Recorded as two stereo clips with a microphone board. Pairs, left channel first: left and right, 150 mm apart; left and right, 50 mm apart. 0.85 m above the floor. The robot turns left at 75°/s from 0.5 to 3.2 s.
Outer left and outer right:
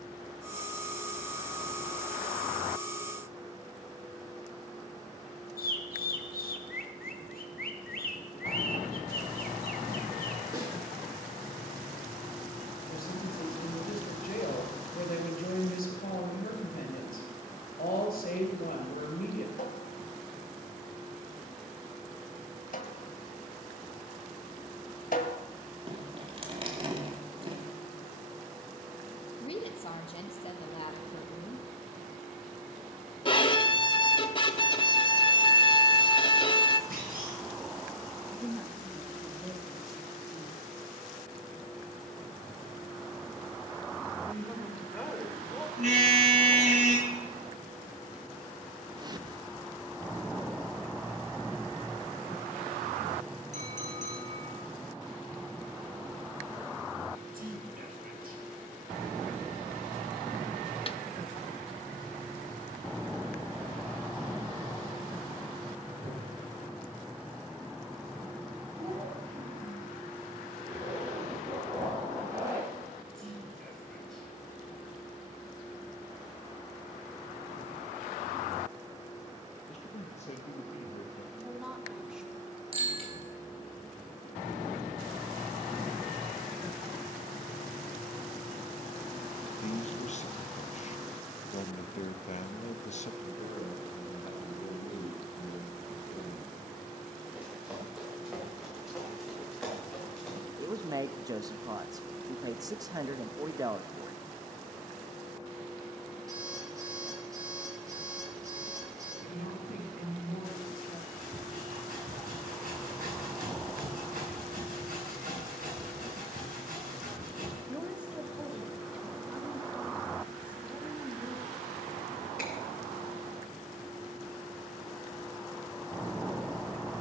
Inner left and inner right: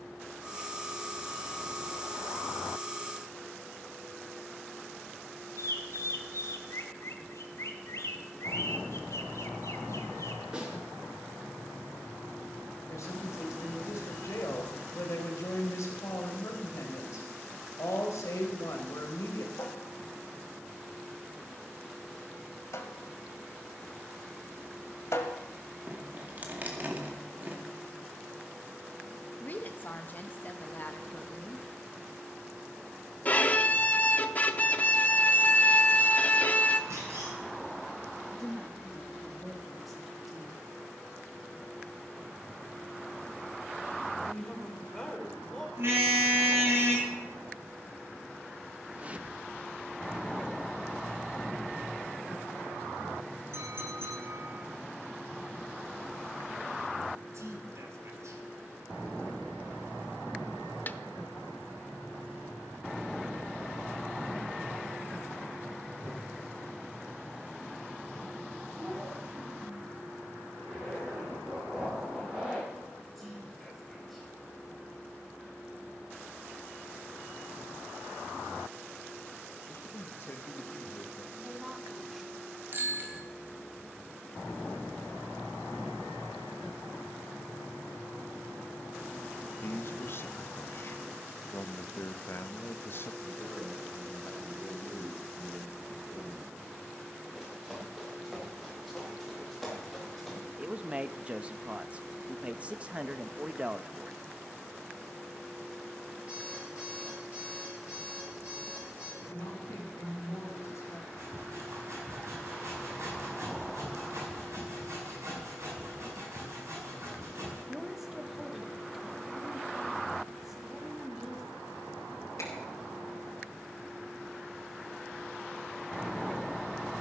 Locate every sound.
5.6 s a bird: 80° left, 1.3 m
10.5 s a snare drum: 25° right (ahead or behind), 5.5 m
12.9 s a woman speaking: 75° left (ahead or behind), 3.5 m
19.6 s a cupboard door: 65° left (ahead or behind), 1.4 m
25.9 s dripping: 35° right (ahead or behind), 2 m
29.4 s a woman speaking: 40° left (ahead or behind), 1.1 m
33.2 s a violin: 35° left (ahead or behind), 0.9 m
36.9 s a clunk: 70° right (ahead or behind), 5.5 m
38.3 s a woman speaking: 5° right (ahead or behind), 1.5 m
44.2 s a woman speaking: 10° left (ahead or behind), 3.5 m
45.8 s a car horn: 50° right (ahead or behind), 7 m
48.9 s a whoosh: 30° right (ahead or behind), 0.7 m
53.5 s a clink: 55° right (ahead or behind), 7 m
57.3 s a man speaking: 75° right (ahead or behind), 2.5 m
60.9 s a snare drum: 40° left (ahead or behind), 0.5 m
66.0 s tapping: 15° right (ahead or behind), 7.5 m
68.8 s a child speaking: 35° right (ahead or behind), 5 m
70.6 s a zipper: 20° right (ahead or behind), 8 m
73.2 s a man speaking: 5° left (ahead or behind), 5.5 m
79.7 s a man speaking: 45° left (ahead or behind), 1.2 m
81.3 s a woman speaking: 5° right (ahead or behind), 2 m
82.7 s a bicycle bell: 40° right (ahead or behind), 3.5 m
89.6 s a man speaking: 50° left (ahead or behind), 0.7 m
93.2 s a man speaking: 40° left (ahead or behind), 4 m
97.3 s running footsteps: 10° right (ahead or behind), 6 m; by 100.4 s 5° left (ahead or behind), 9.5 m
100.6 s a man speaking: 25° right (ahead or behind), 0.6 m
106.3 s an alarm clock: 20° right (ahead or behind), 9.5 m
109.2 s a woman speaking: 75° left (ahead or behind), 5.5 m
111.2 s sawing: 70° right (ahead or behind), 7.5 m
117.7 s a woman speaking: 10° right (ahead or behind), 2.0 m
122.4 s a finger snap: 80° left, 5 m